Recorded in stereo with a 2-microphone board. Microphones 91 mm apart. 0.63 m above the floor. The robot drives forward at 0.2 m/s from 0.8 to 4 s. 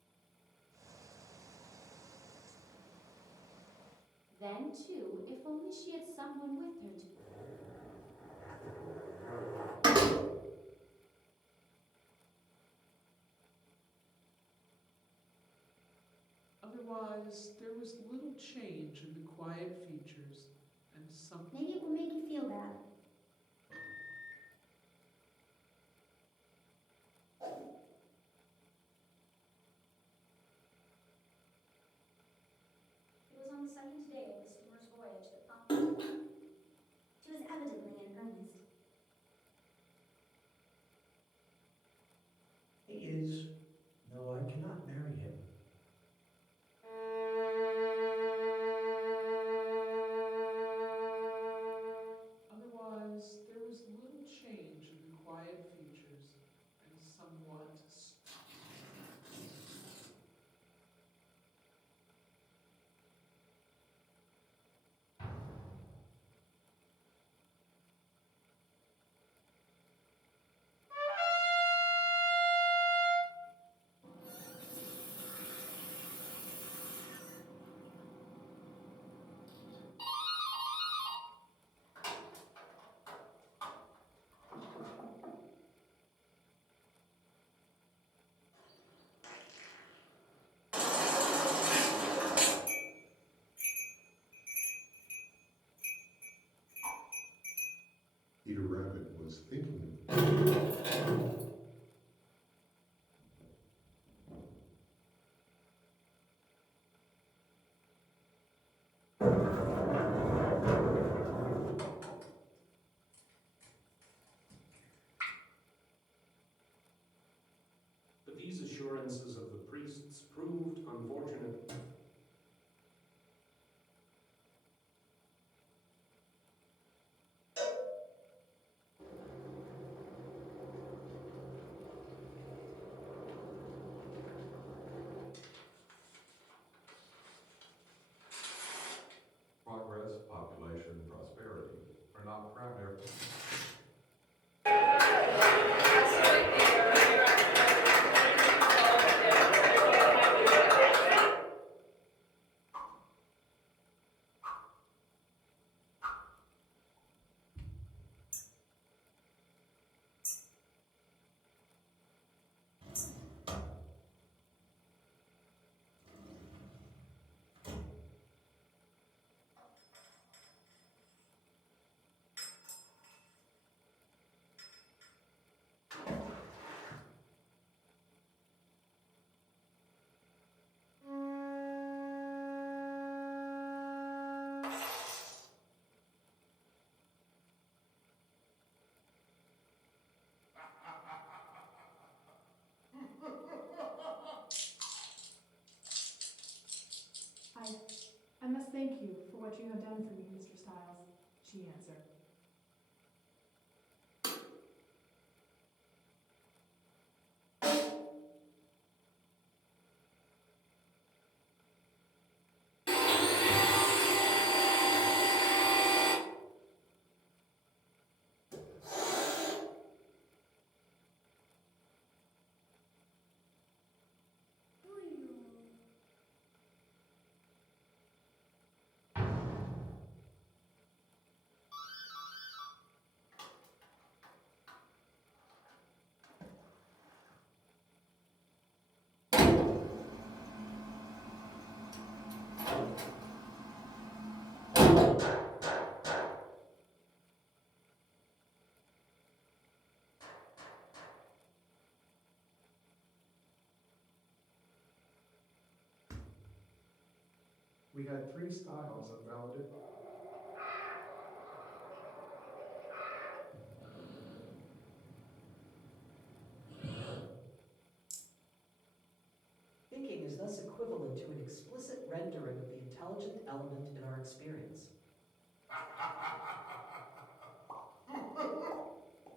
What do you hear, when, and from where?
4.3 s a woman speaking: 40° right (ahead or behind), 0.8 m
7.2 s a zipper: 10° left (ahead or behind), 1.1 m
9.8 s a door slam: 55° right (ahead or behind), 0.9 m
16.6 s a woman speaking: 5° left (ahead or behind), 0.5 m
21.5 s a woman speaking: 15° left (ahead or behind), 0.9 m
23.7 s a microwave: centre (ahead or behind), 0.6 m
27.4 s a whoosh: 40° right (ahead or behind), 0.7 m
33.3 s a woman speaking: 5° left (ahead or behind), 1.8 m
35.7 s a splash: 60° left (ahead or behind), 0.6 m
37.2 s a woman speaking: centre (ahead or behind), 1.9 m
42.9 s a man speaking: 35° left (ahead or behind), 1.9 m
46.8 s a violin: 25° left (ahead or behind), 0.5 m
52.5 s a woman speaking: 10° right (ahead or behind), 1.7 m
58.2 s tearing paper: 10° right (ahead or behind), 1.6 m
65.2 s an explosion: 50° left (ahead or behind), 1.3 m
70.9 s a trumpet: 20° right (ahead or behind), 1.3 m
74.0 s a running tap: 50° left (ahead or behind), 0.9 m
80.0 s a doorbell: 30° left (ahead or behind), 2.0 m
84.5 s knocking: centre (ahead or behind), 1.8 m
88.5 s a bird: 35° left (ahead or behind), 0.7 m
90.7 s a baby crying: 15° right (ahead or behind), 0.7 m
92.7 s a bell: 20° right (ahead or behind), 1.2 m
96.8 s a whoosh: centre (ahead or behind), 1.0 m
98.5 s a man speaking: 40° right (ahead or behind), 0.7 m
100.1 s dripping: 25° left (ahead or behind), 1.8 m
103.0 s breathing: 10° right (ahead or behind), 0.6 m
109.2 s a sliding door: centre (ahead or behind), 1.8 m
111.8 s a crack: 20° right (ahead or behind), 1.6 m
118.3 s a man speaking: 40° left (ahead or behind), 1.0 m
121.7 s a thud: 70° right (ahead or behind), 0.6 m
127.6 s a cowbell: 20° left (ahead or behind), 1.9 m
129.0 s boiling: 10° left (ahead or behind), 1.3 m
135.3 s tearing paper: 25° left (ahead or behind), 1.0 m
139.7 s a man speaking: 5° left (ahead or behind), 1.8 m
143.0 s crumpling: 5° left (ahead or behind), 1.3 m
144.7 s a clap: 20° left (ahead or behind), 1.9 m
152.7 s a whoosh: 15° right (ahead or behind), 1.0 m
158.3 s hammering: 75° left (ahead or behind), 0.5 m
162.8 s a drawer: 80° right, 0.5 m
169.6 s a doorbell: 25° right (ahead or behind), 1.2 m
175.9 s a splash: centre (ahead or behind), 2.0 m
181.0 s a flute: 35° right (ahead or behind), 0.6 m
184.6 s a dropped coin: centre (ahead or behind), 1.9 m
190.5 s laughter: 5° left (ahead or behind), 1.2 m
194.5 s chewing: 65° left (ahead or behind), 0.9 m
197.6 s a woman speaking: 10° right (ahead or behind), 1.1 m
204.2 s breaking glass: 45° right (ahead or behind), 0.5 m
207.6 s a snare drum: 15° right (ahead or behind), 1.7 m
212.9 s a blender: 70° left (ahead or behind), 0.8 m
218.5 s a hiss: 40° left (ahead or behind), 1.2 m
224.8 s a child speaking: 30° left (ahead or behind), 0.7 m
229.2 s an explosion: 20° right (ahead or behind), 0.9 m
231.7 s a doorbell: 10° left (ahead or behind), 1.1 m
236.2 s a splash: 40° right (ahead or behind), 0.5 m
239.3 s a door slam: 45° right (ahead or behind), 0.6 m
245.2 s a gunshot: 45° right (ahead or behind), 1.2 m
250.2 s a gunshot: 45° left (ahead or behind), 0.9 m
256.1 s a thud: 35° right (ahead or behind), 0.6 m
257.9 s a man speaking: 15° right (ahead or behind), 0.7 m
259.7 s a bird: 30° right (ahead or behind), 1.3 m
263.5 s breathing: 25° left (ahead or behind), 0.6 m
268.1 s a rattle: centre (ahead or behind), 0.5 m
269.9 s a man speaking: 30° left (ahead or behind), 1.5 m
275.7 s laughter: 35° left (ahead or behind), 1.8 m
277.7 s a pop: 20° left (ahead or behind), 0.8 m